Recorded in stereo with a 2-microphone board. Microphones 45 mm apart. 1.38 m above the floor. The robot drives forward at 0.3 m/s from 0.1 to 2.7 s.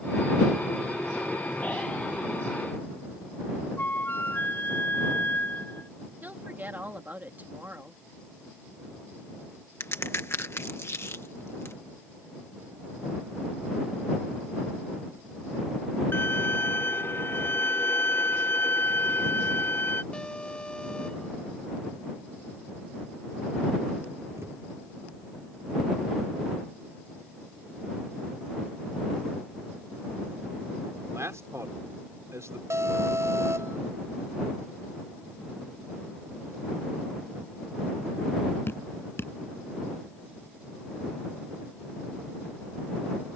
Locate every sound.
3.8 s a flute: 45° left (ahead or behind)
6.2 s a woman speaking: 45° right (ahead or behind)
9.8 s a crack: 65° left (ahead or behind)
16.1 s a violin: 50° left (ahead or behind)
20.1 s an alarm: 20° left (ahead or behind)
24.4 s a thud: 65° right (ahead or behind)
31.1 s a man speaking: 90° right
32.7 s an alarm: 85° right
38.7 s dripping: 55° left (ahead or behind)